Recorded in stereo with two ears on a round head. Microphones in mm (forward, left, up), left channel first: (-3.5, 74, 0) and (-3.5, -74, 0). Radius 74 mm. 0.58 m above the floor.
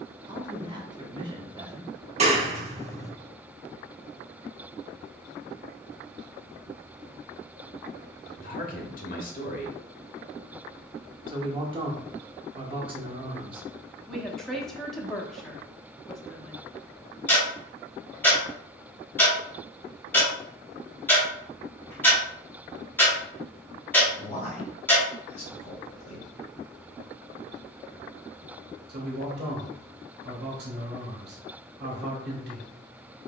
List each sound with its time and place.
0.3 s a man speaking: 25° right (ahead or behind), 1.3 m
2.2 s a clap: 40° right (ahead or behind), 1.1 m
8.4 s a man speaking: 50° left (ahead or behind), 1.1 m
11.3 s a man speaking: 30° right (ahead or behind), 1.0 m
14.1 s a woman speaking: centre (ahead or behind), 0.7 m
17.3 s ticking: 10° left (ahead or behind), 1.3 m
24.1 s a man speaking: 40° left (ahead or behind), 2.0 m
28.9 s a man speaking: 65° right (ahead or behind), 2 m